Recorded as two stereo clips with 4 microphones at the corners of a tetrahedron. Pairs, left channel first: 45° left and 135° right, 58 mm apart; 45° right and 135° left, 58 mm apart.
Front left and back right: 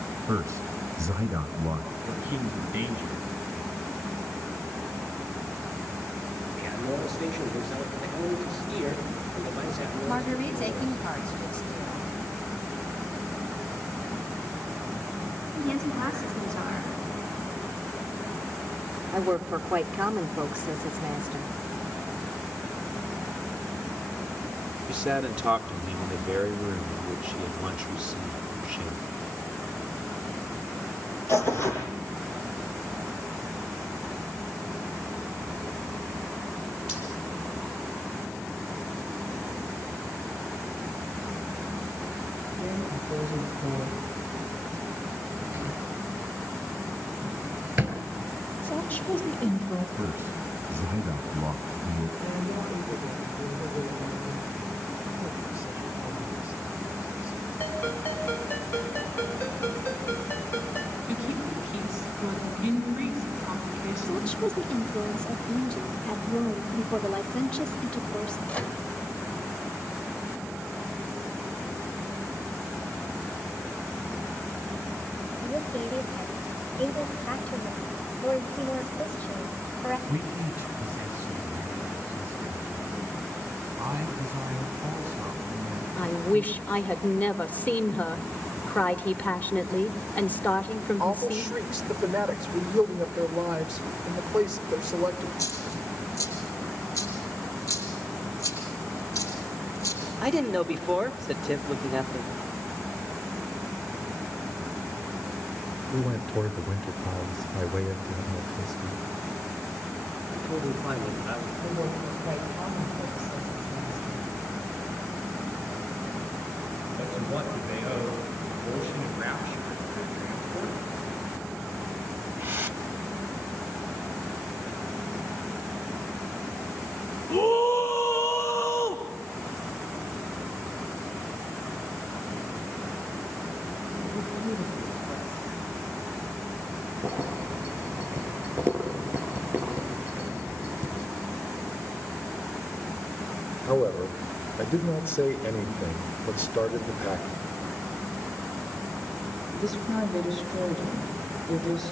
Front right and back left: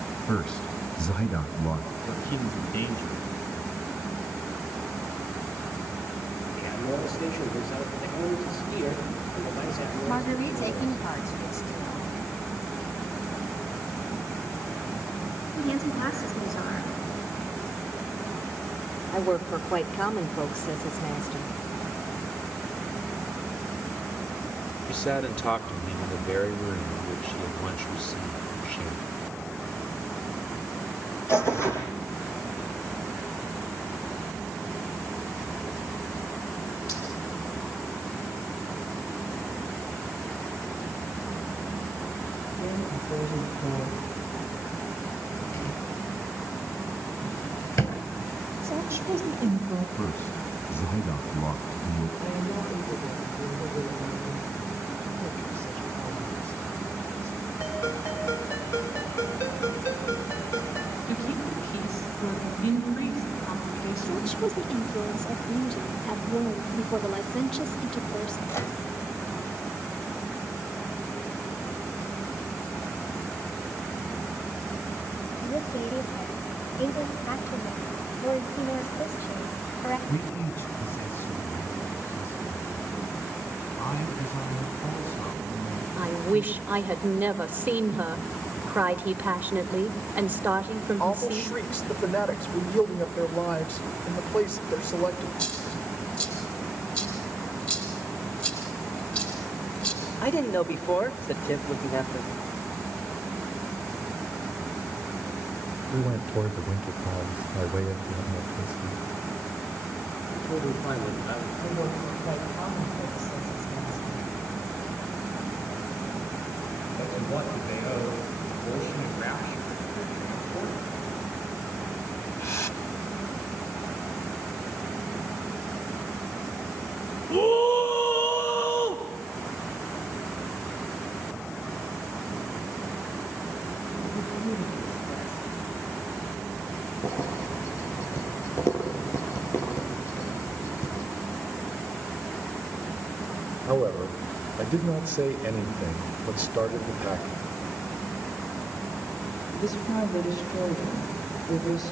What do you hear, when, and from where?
0.3 s a man speaking: 100° right, 1.6 m
2.0 s a man speaking: 75° right, 3 m
6.5 s a man speaking: 40° right, 8.5 m
10.1 s a woman speaking: 20° right, 2 m
15.6 s a woman speaking: 30° right, 5 m
19.1 s a woman speaking: 100° right, 0.8 m
24.9 s a man speaking: 85° right, 0.9 m
31.3 s tearing paper: straight ahead, 5.5 m
36.9 s keys jangling: 65° right, 7.5 m
42.6 s a drawer: 75° right, 4 m
48.6 s a woman speaking: 100° left, 1.9 m
50.0 s a man speaking: 90° right, 2.5 m
52.2 s a woman speaking: 15° left, 9 m
57.6 s a ringtone: 10° right, 3 m
61.1 s a woman speaking: 65° right, 4.5 m
64.0 s a woman speaking: 5° left, 1.3 m
68.5 s a microwave: 15° right, 1.2 m
75.4 s a woman speaking: 15° right, 2.5 m
80.1 s a man speaking: 80° right, 3 m
86.0 s a woman speaking: 95° left, 1.1 m
90.8 s a woman speaking: 80° right, 1.5 m
95.4 s a dropped coin: 25° left, 6.5 m
100.2 s a man speaking: 55° right, 0.9 m
105.9 s a man speaking: 125° left, 1.1 m
110.3 s a man speaking: 50° right, 5 m
111.6 s a woman speaking: 65° right, 9.5 m
117.0 s a man speaking: 70° right, 7 m
122.4 s a whoosh: 80° right, 1.0 m
127.3 s a scream: straight ahead, 4 m
134.0 s a man speaking: 10° right, 2.5 m
137.0 s keys jangling: 80° right, 6.5 m
143.7 s a man speaking: 80° left, 2.0 m
149.5 s a woman speaking: 40° right, 5.5 m